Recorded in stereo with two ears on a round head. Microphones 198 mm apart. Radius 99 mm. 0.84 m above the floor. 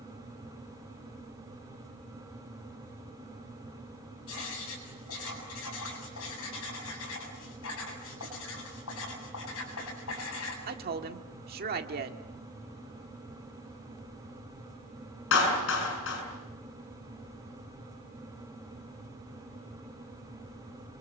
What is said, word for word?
I told him. Sure I did.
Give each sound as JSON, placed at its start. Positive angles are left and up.
{"t": 4.3, "sound": "writing", "side_deg": 70, "distance_m": 7.5}
{"t": 10.7, "sound": "a man speaking", "side_deg": -45, "distance_m": 1.9}
{"t": 15.3, "sound": "a clap", "side_deg": 60, "distance_m": 7.0}